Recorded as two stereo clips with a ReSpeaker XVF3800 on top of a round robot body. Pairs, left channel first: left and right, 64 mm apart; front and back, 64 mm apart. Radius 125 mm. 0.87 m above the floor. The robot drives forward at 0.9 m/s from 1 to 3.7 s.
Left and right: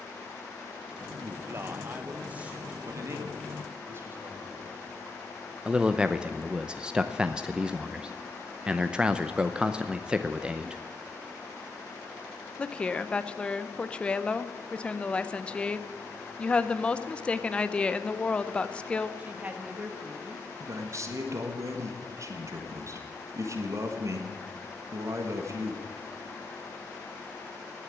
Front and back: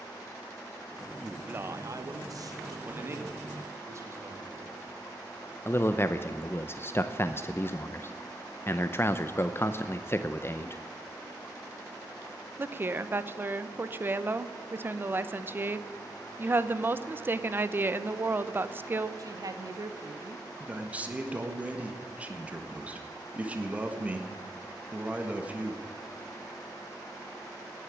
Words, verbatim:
A little of everything in the woods is stuck fast to these loggers, and their trousers grow constantly thicker with age. Look here, Bachelor Portuelo, returned the licentiate. You have the most mistaken idea in the world about skill. She had never been. I've saved already, she interposed. If you love me, or I love you.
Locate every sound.
1.2 s a man speaking: 95° right, 0.6 m; by 2.8 s 160° right, 1.5 m
2.9 s a man speaking: 125° right, 2 m; by 4.7 s 140° right, 2.5 m
5.7 s a man speaking: 20° right, 0.8 m
12.6 s a woman speaking: 155° left, 0.8 m
19.2 s a woman speaking: 155° right, 1.4 m
20.6 s a man speaking: 115° right, 1.6 m